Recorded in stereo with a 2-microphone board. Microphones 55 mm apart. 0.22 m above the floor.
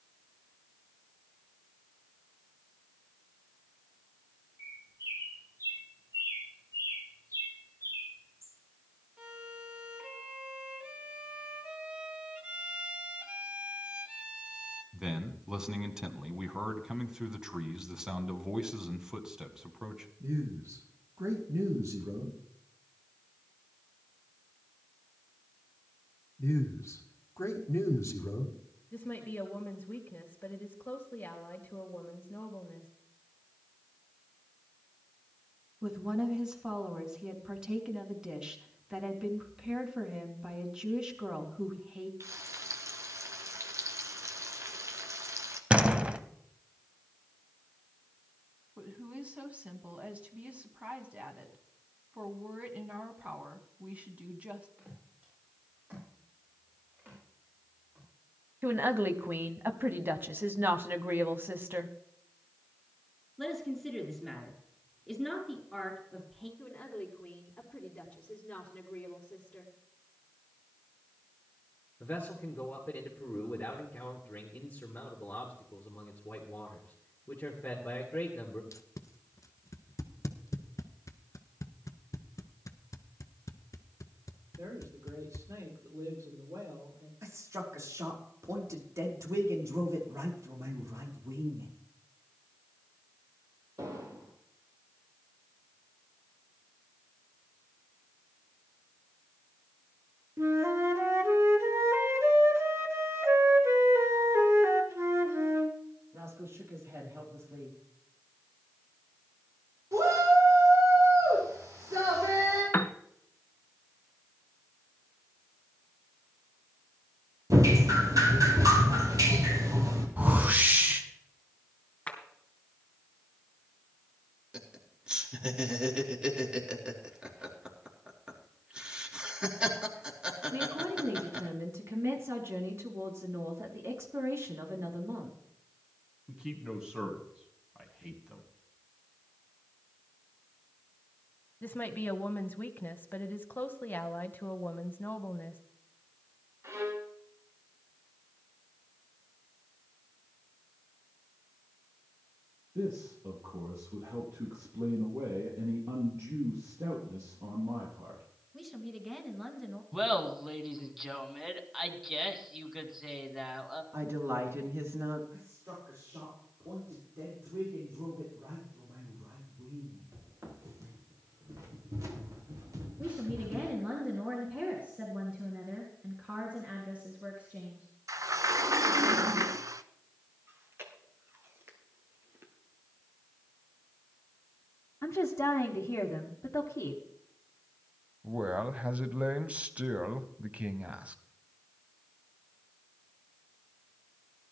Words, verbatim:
Then, listening intently, we heard coming through the trees the sound of voices and footsteps approaching. News. Great news, he wrote. News. Great news, he wrote. This might be a woman's weakness, but it is closely allied to a woman's nobleness. With one of his followers, he had partaken of a dish that had been prepared for him by a Jewish girl who hates. But who is so simple as to be surprised at it? For were it in our power, we should do just to an ugly queen, a pretty duchess is not an agreeable sister. Let us consider this matter. Is not the art of painting to an ugly queen, a pretty duchess is not an agreeable sister. The vessel can go up and into Peru without encountering insurmountable obstacles among its white waters, which are fed by a great number of There is the gray snake that lives in the well, and I struck a sharp, pointed, dead twig and drove it right through my right wing. Roscoe shook his head helplessly. We accordingly determined to commence our journey towards the north at the expiration of another month. We keep no servants. I hate them. This might be a woman's weakness, but it is closely allied to a woman's nobleness. This, of course, would help to explain away any un-Jew stoutness on my part. We shall meet again in London. Well, ladies and gentlemen, I guess you could say that. Uh, I delight in his note. I struck a sharp, pointed, dead twig and drove it right through my right wing. We shall meet again in London or in Paris, said one to another, and cards and addresses were exchanged. I'm just dying to hear them, but they'll keep. Well, has it lain still? The king asked.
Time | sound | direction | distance
4.6 | a bird | 65° right (ahead or behind) | 8.5 m
9.2 | a violin | 20° right (ahead or behind) | 1.7 m
14.9 | a man speaking | 10° right (ahead or behind) | 1.9 m
20.2 | a man speaking | 65° right (ahead or behind) | 2.5 m
26.4 | a man speaking | 55° left (ahead or behind) | 1.7 m
28.9 | a woman speaking | 30° left (ahead or behind) | 4 m
35.8 | a woman speaking | 15° right (ahead or behind) | 2.5 m
42.2 | frying | 60° right (ahead or behind) | 1.4 m
45.7 | a door slam | 20° right (ahead or behind) | 1.0 m
48.8 | a woman speaking | 25° right (ahead or behind) | 2 m
54.8 | footsteps | 25° right (ahead or behind) | 9.5 m
58.6 | a woman speaking | 40° right (ahead or behind) | 1.3 m
63.4 | a man speaking | centre (ahead or behind) | 6 m
66.6 | a woman speaking | 25° left (ahead or behind) | 4.5 m
72.0 | a man speaking | 30° left (ahead or behind) | 3 m
78.7 | tape being pulled | 70° left (ahead or behind) | 1.0 m
84.6 | a man speaking | 75° right (ahead or behind) | 6 m
87.2 | a man speaking | 65° right (ahead or behind) | 5 m
93.8 | an explosion | 80° right | 3 m
100.4 | a flute | 55° right (ahead or behind) | 1.9 m
106.1 | a woman speaking | 55° right (ahead or behind) | 5.5 m
109.9 | a shout | 75° right (ahead or behind) | 6.5 m
112.7 | a piano | 40° left (ahead or behind) | 1.0 m
117.5 | dripping | 80° right | 2.5 m
120.2 | a whoosh | 35° right (ahead or behind) | 1.7 m
122.1 | a clap | 20° left (ahead or behind) | 2.5 m
124.5 | laughter | 20° right (ahead or behind) | 4 m
130.5 | a woman speaking | 55° right (ahead or behind) | 3.5 m
136.3 | a man speaking | 15° right (ahead or behind) | 1.9 m
141.6 | a woman speaking | 35° left (ahead or behind) | 1.3 m
146.6 | a violin | 55° right (ahead or behind) | 1.8 m
152.8 | a man speaking | 60° right (ahead or behind) | 4 m
158.5 | a woman speaking | centre (ahead or behind) | 2 m
159.9 | laughter | 5° right (ahead or behind) | 2.5 m
163.9 | a woman speaking | 50° right (ahead or behind) | 3 m
165.3 | a man speaking | 50° right (ahead or behind) | 7.5 m
170.1 | footsteps | 55° right (ahead or behind) | 5.5 m
173.0 | a woman speaking | 25° right (ahead or behind) | 3.5 m
178.1 | a sliding door | 75° right (ahead or behind) | 0.7 m
180.5 | chewing | 50° right (ahead or behind) | 2 m
185.0 | a woman speaking | 50° left (ahead or behind) | 1.7 m
188.2 | a man speaking | 25° right (ahead or behind) | 1.0 m